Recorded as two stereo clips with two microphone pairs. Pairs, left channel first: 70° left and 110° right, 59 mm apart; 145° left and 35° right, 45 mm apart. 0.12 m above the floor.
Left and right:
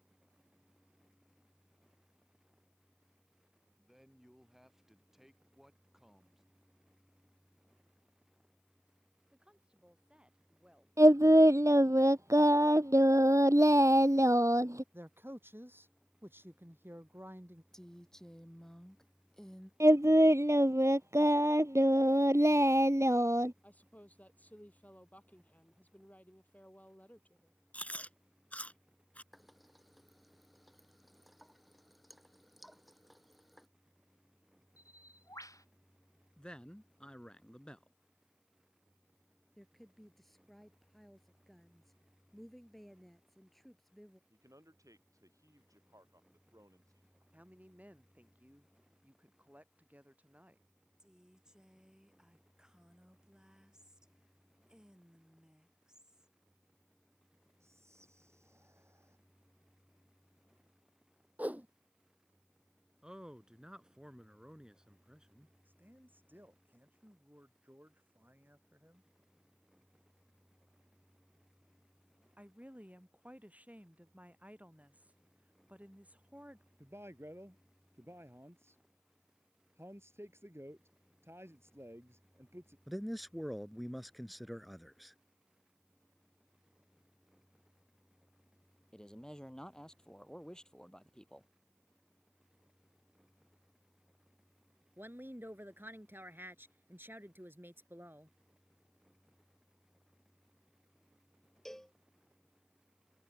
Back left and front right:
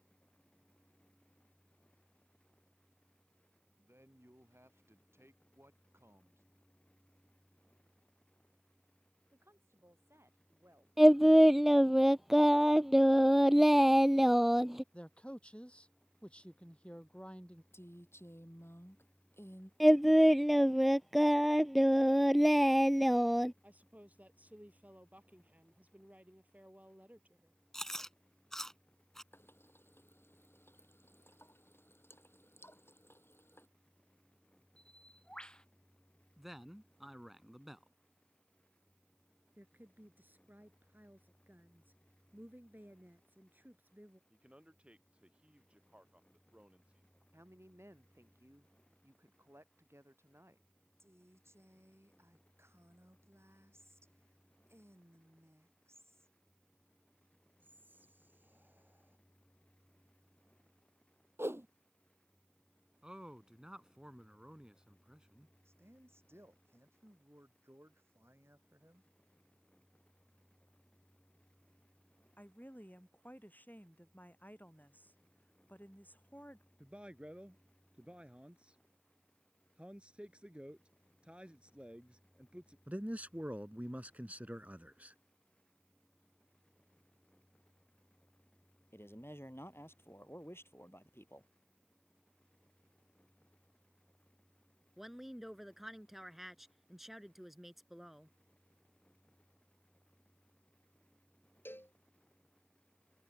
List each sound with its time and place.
3.8 s a man speaking: 25° right
9.3 s a woman speaking: 35° right
11.0 s singing: 120° right
14.9 s a man speaking: 155° right
17.7 s a woman speaking: 150° left
19.8 s singing: 130° right
23.6 s a woman speaking: 10° left
27.7 s chewing: 80° left
29.3 s a running tap: 165° left
34.8 s a bird: 70° left
36.4 s a man speaking: 40° left
39.6 s a woman speaking: 15° right
44.3 s a man speaking: 100° right
47.3 s a woman speaking: 45° right
51.0 s a woman speaking: 30° right
57.6 s whispering: 80° right
61.4 s a whoosh: 50° right
63.0 s a man speaking: 65° right
65.7 s a man speaking: 55° right
72.4 s a woman speaking: 170° right
76.8 s a man speaking: 95° right
82.9 s a man speaking: 20° right
88.9 s a man speaking: 150° left
95.0 s a woman speaking: 120° right
101.7 s a cowbell: 155° left